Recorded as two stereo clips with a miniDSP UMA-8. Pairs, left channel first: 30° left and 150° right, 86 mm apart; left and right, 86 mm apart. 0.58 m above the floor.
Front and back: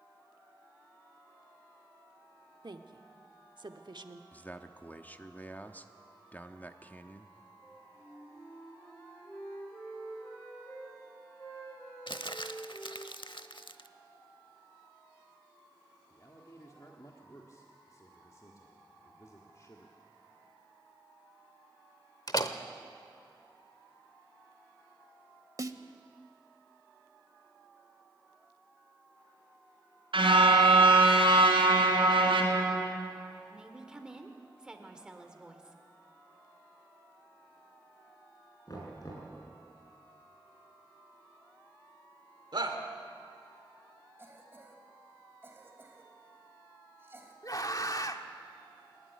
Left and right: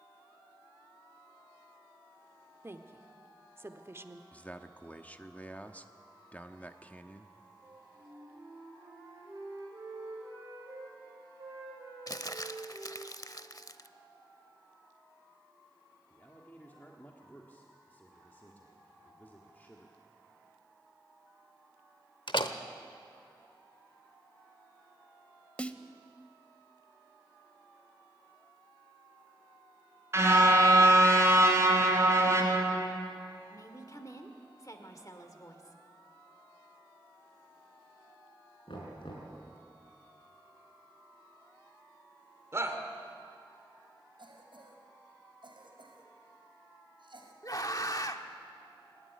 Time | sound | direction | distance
2.6 | a woman speaking | 145° right | 1.1 m
4.3 | a man speaking | 50° left | 0.9 m
7.6 | a flute | 30° right | 6.5 m
12.1 | crumpling | 45° left | 0.7 m
16.1 | a man speaking | 35° left | 1.6 m
22.3 | a door slam | 70° left | 1.0 m
25.6 | a snare drum | 165° left | 0.8 m
30.1 | a car horn | 150° right | 4 m
33.5 | a woman speaking | 130° left | 1.9 m
38.7 | knocking | 75° left | 5 m
42.5 | a shout | 140° right | 2.5 m
44.2 | a cough | 90° right | 4 m
47.4 | a scream | 60° left | 1.3 m